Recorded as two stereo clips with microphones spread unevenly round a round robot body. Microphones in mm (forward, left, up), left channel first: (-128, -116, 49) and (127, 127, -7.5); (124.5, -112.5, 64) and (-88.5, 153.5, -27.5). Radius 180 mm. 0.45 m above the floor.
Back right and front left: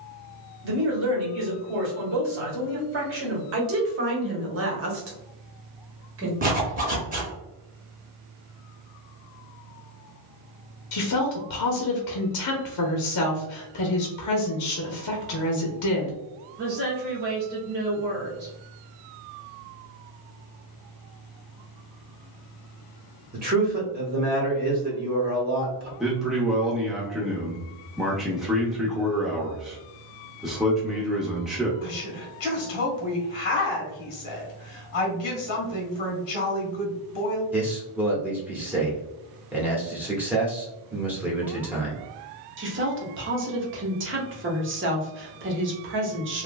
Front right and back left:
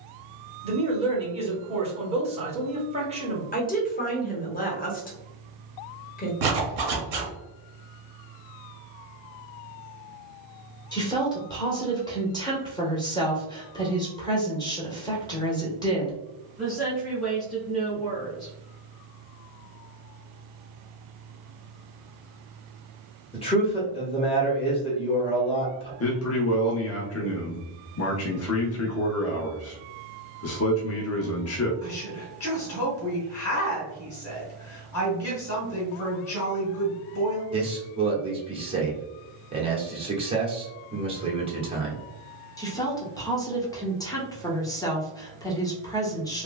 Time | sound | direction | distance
0.6 | a man speaking | 75° left | 2.0 m
3.5 | a woman speaking | 20° left | 1.1 m
6.4 | a zipper | 110° left | 1.5 m
10.9 | a woman speaking | 145° right | 0.9 m
16.6 | a woman speaking | 60° left | 1.2 m
23.3 | a man speaking | 35° left | 1.3 m
26.0 | a man speaking | 25° right | 0.7 m
31.8 | a woman speaking | 110° right | 1.3 m
37.5 | a man speaking | 110° left | 1.2 m
42.6 | a woman speaking | 40° left | 1.0 m